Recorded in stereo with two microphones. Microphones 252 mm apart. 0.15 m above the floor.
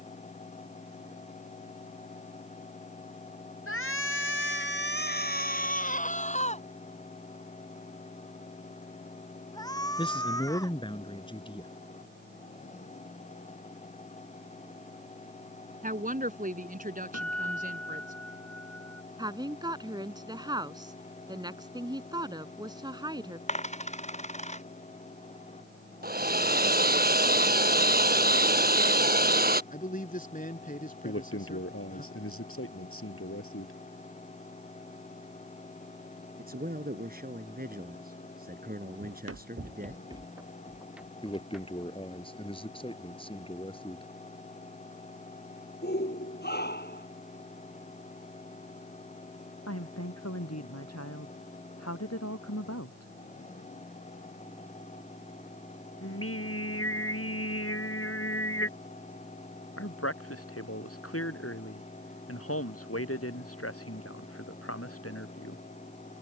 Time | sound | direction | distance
3.7 | a shout | 60° left (ahead or behind) | ?
10.0 | a man speaking | 20° left (ahead or behind) | ?
15.8 | a woman speaking | 35° right (ahead or behind) | ?
17.1 | a guitar | 85° left | ?
19.2 | a woman speaking | 15° right (ahead or behind) | ?
23.5 | a dropped coin | 25° left (ahead or behind) | ?
26.0 | a hair dryer | 40° right (ahead or behind) | ?
29.7 | a man speaking | 35° left (ahead or behind) | ?
31.0 | a man speaking | 60° left (ahead or behind) | ?
36.4 | a man speaking | 35° right (ahead or behind) | ?
39.0 | running footsteps | 75° right (ahead or behind) | ?
41.2 | a man speaking | 20° left (ahead or behind) | ?
45.8 | a shout | 40° left (ahead or behind) | ?
49.7 | a woman speaking | 80° left | ?
56.0 | singing | 60° left (ahead or behind) | ?
59.8 | a man speaking | 65° left (ahead or behind) | ?